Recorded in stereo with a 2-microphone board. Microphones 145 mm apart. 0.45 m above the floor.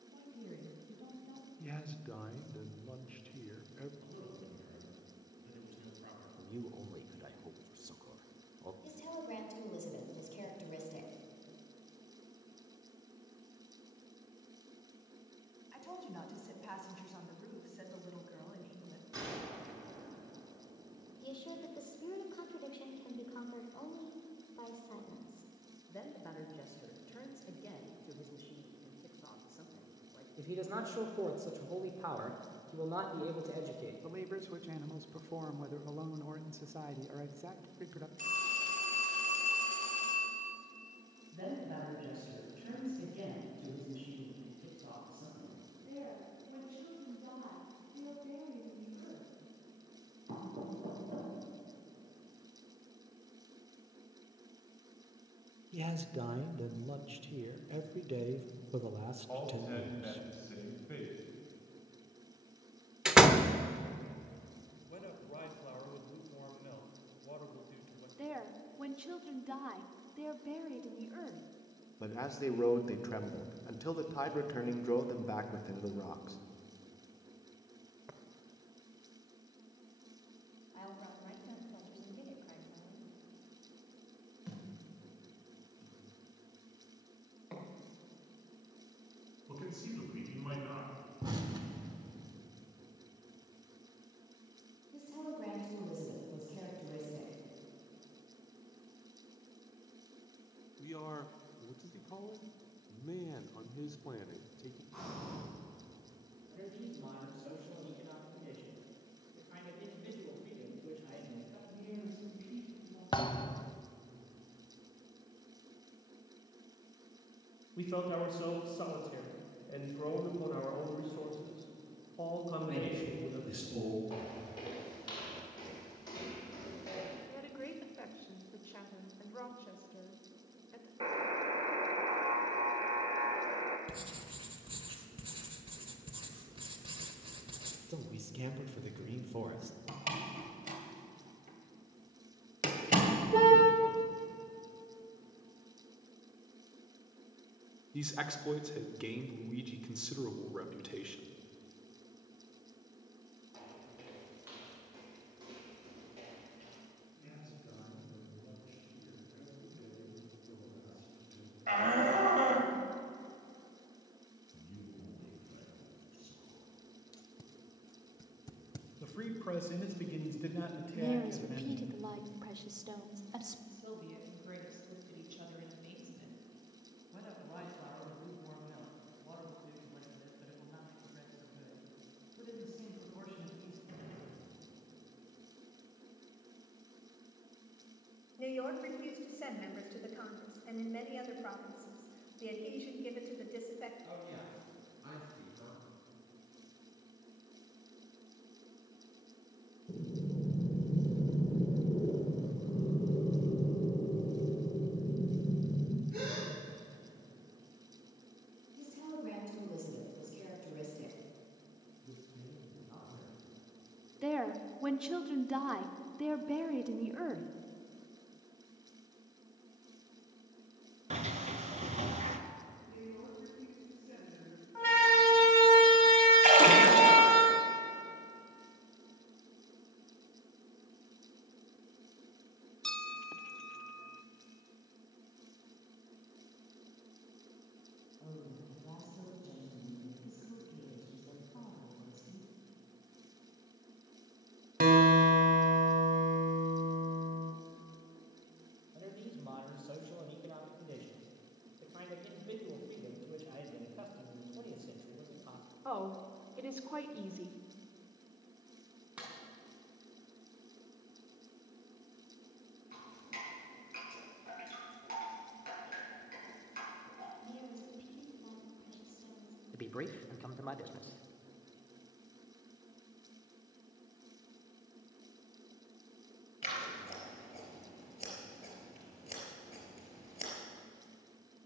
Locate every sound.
0.1 s a woman speaking: 55° right (ahead or behind), 2.5 m
1.6 s a man speaking: 10° left (ahead or behind), 1.0 m
4.0 s a man speaking: 75° right (ahead or behind), 3.5 m
6.4 s a man speaking: 25° right (ahead or behind), 0.9 m
8.8 s a woman speaking: 50° left (ahead or behind), 2.5 m
15.7 s a woman speaking: centre (ahead or behind), 3 m
19.1 s a gunshot: 25° right (ahead or behind), 3 m
21.2 s a woman speaking: 30° left (ahead or behind), 1.4 m
25.9 s a woman speaking: 20° left (ahead or behind), 1.5 m
30.4 s a man speaking: 20° right (ahead or behind), 1.3 m
34.0 s a man speaking: 15° right (ahead or behind), 0.8 m
38.2 s a phone ringing: 60° right (ahead or behind), 4 m
41.3 s a woman speaking: 70° right (ahead or behind), 3 m
45.9 s a woman speaking: 75° right (ahead or behind), 3.5 m
50.3 s knocking: 55° right (ahead or behind), 4 m
55.7 s a man speaking: 40° right (ahead or behind), 0.9 m
59.3 s a man speaking: 15° left (ahead or behind), 2.5 m
63.0 s a door slam: 5° right (ahead or behind), 0.9 m
64.9 s a man speaking: 60° left (ahead or behind), 1.6 m
68.2 s a woman speaking: 5° right (ahead or behind), 1.0 m
72.0 s a man speaking: 20° left (ahead or behind), 1.0 m
78.1 s tapping: 15° right (ahead or behind), 0.9 m
80.7 s a woman speaking: 35° left (ahead or behind), 2.5 m
84.5 s a thud: 5° right (ahead or behind), 5.5 m
89.5 s a man speaking: 30° right (ahead or behind), 4 m
91.2 s an explosion: 25° right (ahead or behind), 1.2 m
94.9 s a woman speaking: 5° right (ahead or behind), 3 m
100.8 s a man speaking: 25° left (ahead or behind), 0.7 m
104.9 s breathing: centre (ahead or behind), 5 m
106.5 s a man speaking: 50° right (ahead or behind), 6.5 m
111.7 s a woman speaking: 75° right (ahead or behind), 3.5 m
113.1 s a thud: 30° left (ahead or behind), 0.5 m
117.8 s a man speaking: 30° left (ahead or behind), 1.7 m
122.7 s a man speaking: 45° right (ahead or behind), 5 m
124.1 s footsteps: 35° left (ahead or behind), 5 m; by 127.2 s 20° left (ahead or behind), 6.5 m
127.3 s a woman speaking: 15° left (ahead or behind), 1.6 m
131.0 s a buzzer: 35° right (ahead or behind), 1.6 m
133.9 s writing: 35° right (ahead or behind), 1.2 m
137.9 s a man speaking: 40° right (ahead or behind), 1.4 m
139.9 s a door slam: 60° right (ahead or behind), 2 m
143.3 s a car horn: 70° right (ahead or behind), 4 m
147.9 s a man speaking: 5° right (ahead or behind), 1.4 m
153.5 s footsteps: 5° right (ahead or behind), 6.5 m; by 156.8 s 55° right (ahead or behind), 4.5 m
157.2 s a man speaking: 25° left (ahead or behind), 5.5 m
161.7 s a shout: 60° right (ahead or behind), 2.5 m
164.5 s a man speaking: 40° left (ahead or behind), 4.5 m
167.1 s tape being pulled: 25° left (ahead or behind), 0.8 m
169.0 s a man speaking: 15° left (ahead or behind), 2.0 m
170.9 s a woman speaking: 25° right (ahead or behind), 1.0 m
173.7 s a woman speaking: 60° right (ahead or behind), 3 m
177.1 s a man speaking: 5° left (ahead or behind), 3 m
183.9 s a gunshot: 55° right (ahead or behind), 3.5 m
188.4 s a woman speaking: 10° left (ahead or behind), 2.5 m
194.0 s a woman speaking: 30° right (ahead or behind), 7.5 m
199.9 s breathing: 25° left (ahead or behind), 1.3 m
206.1 s a gasp: 85° right, 5.5 m
208.8 s a woman speaking: 65° right (ahead or behind), 4 m
212.0 s a man speaking: 10° right (ahead or behind), 3.5 m
214.2 s a woman speaking: 5° right (ahead or behind), 0.8 m
221.1 s a sliding door: 50° right (ahead or behind), 1.0 m
222.9 s a woman speaking: 50° right (ahead or behind), 5 m
224.8 s a siren: 15° left (ahead or behind), 3.5 m; by 227.4 s 45° left (ahead or behind), 5.5 m
226.4 s a splash: 55° right (ahead or behind), 1.8 m
232.8 s a bell: 5° left (ahead or behind), 0.6 m
238.2 s a woman speaking: 20° left (ahead or behind), 3 m
244.8 s a guitar: 70° right (ahead or behind), 1.8 m
248.9 s a man speaking: 35° right (ahead or behind), 2 m
255.8 s a woman speaking: 10° right (ahead or behind), 1.0 m
259.2 s a clap: 10° right (ahead or behind), 4.5 m
262.9 s dripping: 75° right (ahead or behind), 5.5 m
267.4 s a woman speaking: 40° left (ahead or behind), 4 m
269.7 s a man speaking: 10° left (ahead or behind), 0.9 m
276.6 s scissors: 40° left (ahead or behind), 4.5 m